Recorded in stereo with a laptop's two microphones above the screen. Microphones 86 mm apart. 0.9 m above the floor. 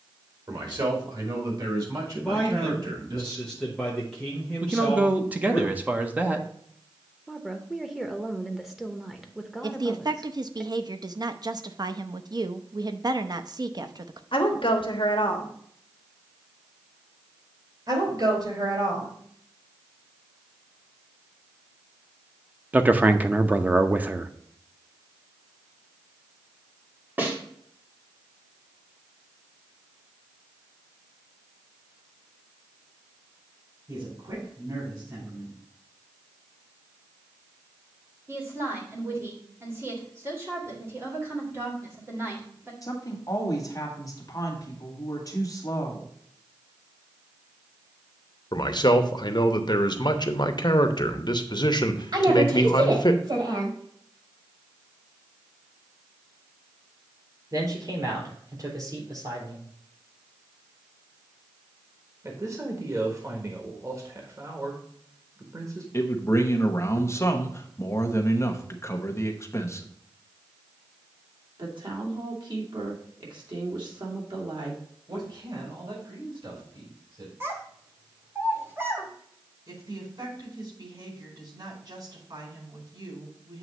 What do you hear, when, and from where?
0.5 s a man speaking: 50° right (ahead or behind), 2 m; by 3.2 s 60° right (ahead or behind), 5 m
2.2 s a man speaking: 10° left (ahead or behind), 0.9 m
4.6 s a man speaking: 15° right (ahead or behind), 0.7 m
7.3 s a woman speaking: 5° right (ahead or behind), 0.8 m
9.6 s a woman speaking: 50° right (ahead or behind), 0.6 m
14.3 s a woman speaking: 75° left (ahead or behind), 1.1 m
17.9 s a woman speaking: 50° right (ahead or behind), 3.5 m
22.7 s a man speaking: 20° right (ahead or behind), 0.6 m
27.2 s a snare drum: 20° right (ahead or behind), 1.5 m
33.9 s a man speaking: 55° right (ahead or behind), 4 m
38.3 s a woman speaking: 30° right (ahead or behind), 1.7 m
42.8 s a woman speaking: 40° left (ahead or behind), 1.6 m
48.5 s a man speaking: 55° left (ahead or behind), 0.8 m
52.1 s a woman speaking: 60° right (ahead or behind), 4 m
57.5 s a man speaking: 45° right (ahead or behind), 3.5 m
62.2 s a man speaking: 35° right (ahead or behind), 1.4 m
65.9 s a man speaking: 30° left (ahead or behind), 0.8 m
71.6 s a woman speaking: 65° right (ahead or behind), 2.5 m
75.1 s a man speaking: 55° right (ahead or behind), 2.5 m
77.4 s a child speaking: 25° right (ahead or behind), 1.6 m
79.7 s a woman speaking: 55° right (ahead or behind), 4.5 m